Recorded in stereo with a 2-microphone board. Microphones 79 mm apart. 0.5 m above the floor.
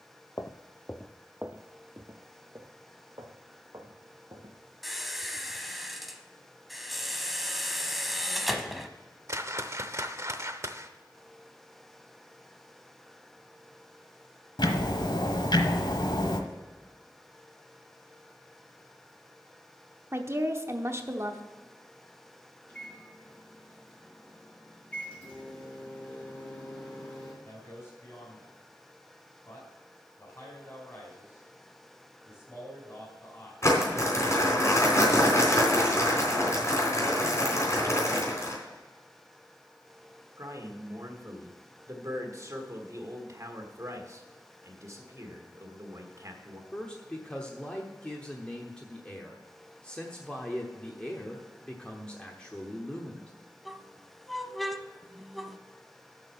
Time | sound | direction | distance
0.4 | footsteps | 35° left (ahead or behind) | 0.7 m
4.8 | a squeak | centre (ahead or behind) | 0.8 m
9.3 | a whoosh | 35° right (ahead or behind) | 0.6 m
14.6 | ticking | 70° left (ahead or behind) | 1.1 m
20.1 | a woman speaking | 35° right (ahead or behind) | 0.9 m
22.7 | a microwave | 15° left (ahead or behind) | 4 m
27.4 | a man speaking | 35° left (ahead or behind) | 4 m
33.6 | crumpling | 35° left (ahead or behind) | 3.5 m
40.4 | a man speaking | 40° right (ahead or behind) | 1.6 m
46.7 | a man speaking | 10° left (ahead or behind) | 1.0 m
53.6 | a squeak | centre (ahead or behind) | 0.6 m